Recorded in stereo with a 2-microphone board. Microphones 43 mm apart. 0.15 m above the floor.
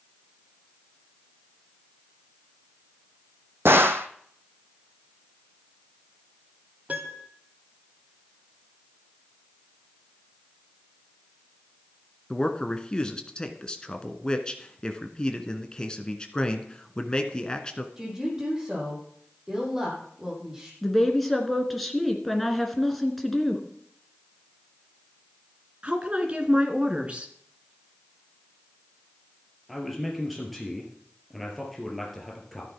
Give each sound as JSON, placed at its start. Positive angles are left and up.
{"t": 3.6, "sound": "a gunshot", "side_deg": -70, "distance_m": 1.0}
{"t": 6.9, "sound": "a piano", "side_deg": -40, "distance_m": 1.7}
{"t": 12.3, "sound": "a man speaking", "side_deg": 20, "distance_m": 1.5}
{"t": 18.0, "sound": "a woman speaking", "side_deg": -10, "distance_m": 7.0}
{"t": 20.8, "sound": "a woman speaking", "side_deg": 0, "distance_m": 2.0}
{"t": 25.8, "sound": "a woman speaking", "side_deg": -30, "distance_m": 2.0}
{"t": 29.7, "sound": "a man speaking", "side_deg": 0, "distance_m": 3.0}